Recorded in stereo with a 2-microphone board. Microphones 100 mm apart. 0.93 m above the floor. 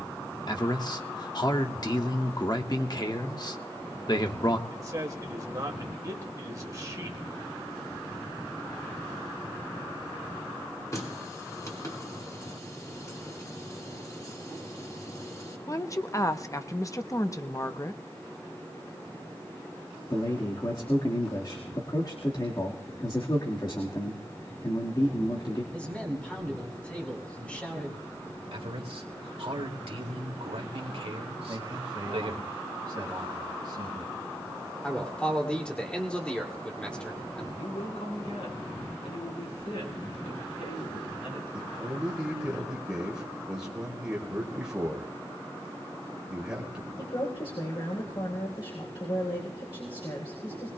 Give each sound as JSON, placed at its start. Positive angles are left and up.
{"t": 0.5, "sound": "a man speaking", "side_deg": 45, "distance_m": 1.0}
{"t": 4.7, "sound": "a man speaking", "side_deg": -35, "distance_m": 1.8}
{"t": 10.9, "sound": "a running tap", "side_deg": 30, "distance_m": 1.7}
{"t": 15.7, "sound": "a woman speaking", "side_deg": 30, "distance_m": 0.7}
{"t": 20.1, "sound": "a man speaking", "side_deg": 45, "distance_m": 1.6}
{"t": 25.7, "sound": "a man speaking", "side_deg": 15, "distance_m": 4.0}
{"t": 28.5, "sound": "a man speaking", "side_deg": -70, "distance_m": 2.0}
{"t": 31.5, "sound": "a man speaking", "side_deg": -35, "distance_m": 2.5}
{"t": 34.8, "sound": "a man speaking", "side_deg": 10, "distance_m": 2.5}
{"t": 37.6, "sound": "a man speaking", "side_deg": 80, "distance_m": 9.0}
{"t": 41.5, "sound": "a man speaking", "side_deg": -5, "distance_m": 3.0}
{"t": 47.0, "sound": "a woman speaking", "side_deg": 55, "distance_m": 3.5}